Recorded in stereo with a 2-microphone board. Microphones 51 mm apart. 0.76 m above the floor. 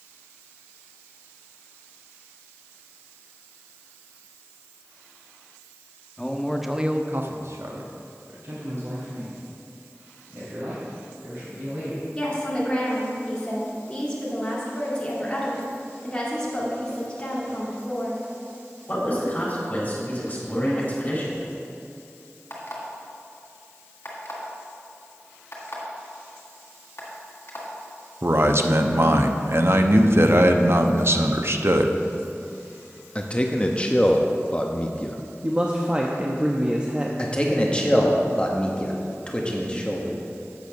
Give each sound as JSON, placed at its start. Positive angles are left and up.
{"t": 6.2, "sound": "a man speaking", "side_deg": 15, "distance_m": 1.0}
{"t": 12.2, "sound": "a woman speaking", "side_deg": 20, "distance_m": 2.0}
{"t": 18.9, "sound": "a man speaking", "side_deg": 30, "distance_m": 3.5}
{"t": 22.5, "sound": "an alarm clock", "side_deg": 55, "distance_m": 2.5}
{"t": 28.2, "sound": "a man speaking", "side_deg": -55, "distance_m": 0.7}
{"t": 33.1, "sound": "a man speaking", "side_deg": 25, "distance_m": 0.6}
{"t": 35.4, "sound": "a man speaking", "side_deg": -20, "distance_m": 0.6}
{"t": 37.2, "sound": "a man speaking", "side_deg": 25, "distance_m": 1.3}